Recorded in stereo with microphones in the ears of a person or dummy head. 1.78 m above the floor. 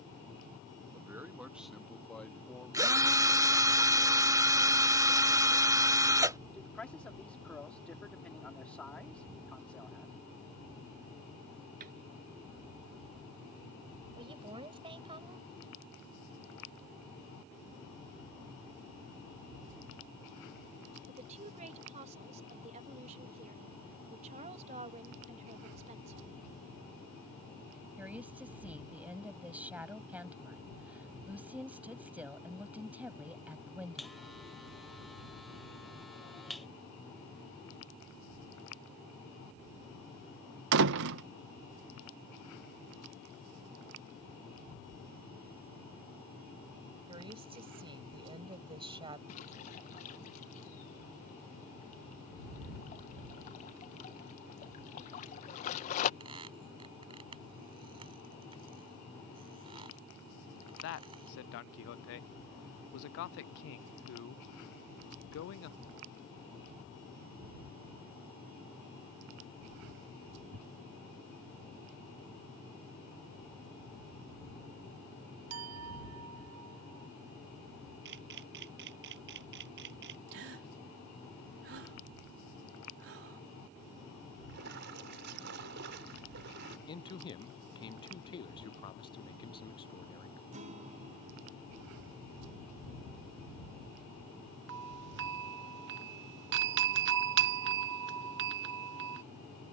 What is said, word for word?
A very much simplified form. Do the prices of these pearls differ depending on their size? Consale asked. Were you born in Spain, Pablo? The two great apostles of the evolution theory were Charles Darwin and Herbert Spencer. Curious to see the end of this shadow pantomime, Lucien stood still and looked intently at the window. Curious to see the end of this shadow. That, said Don Quixote, was a Gothic king who, going a... Into him came two tailors who promised to make him some extraordinary...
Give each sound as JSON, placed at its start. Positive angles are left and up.
{"t": 0.9, "sound": "a man speaking", "side_deg": -15}
{"t": 2.7, "sound": "a drill", "side_deg": -15}
{"t": 6.5, "sound": "a man speaking", "side_deg": 5}
{"t": 11.8, "sound": "a cupboard door", "side_deg": -45}
{"t": 14.2, "sound": "a woman speaking", "side_deg": -25}
{"t": 21.1, "sound": "a woman speaking", "side_deg": -35}
{"t": 28.0, "sound": "a woman speaking", "side_deg": -5}
{"t": 34.0, "sound": "a buzzer", "side_deg": 0}
{"t": 40.7, "sound": "a door slam", "side_deg": -60}
{"t": 47.1, "sound": "a woman speaking", "side_deg": -25}
{"t": 49.3, "sound": "a splash", "side_deg": 45}
{"t": 56.2, "sound": "a squeak", "side_deg": -25}
{"t": 60.8, "sound": "a man speaking", "side_deg": 60}
{"t": 70.5, "sound": "a thud", "side_deg": -60}
{"t": 75.5, "sound": "a clink", "side_deg": -85}
{"t": 78.0, "sound": "a camera shutter", "side_deg": -60}
{"t": 80.3, "sound": "a gasp", "side_deg": -55}
{"t": 84.5, "sound": "a splash", "side_deg": -55}
{"t": 86.9, "sound": "a man speaking", "side_deg": 25}
{"t": 90.5, "sound": "a guitar", "side_deg": -40}
{"t": 94.7, "sound": "a doorbell", "side_deg": -65}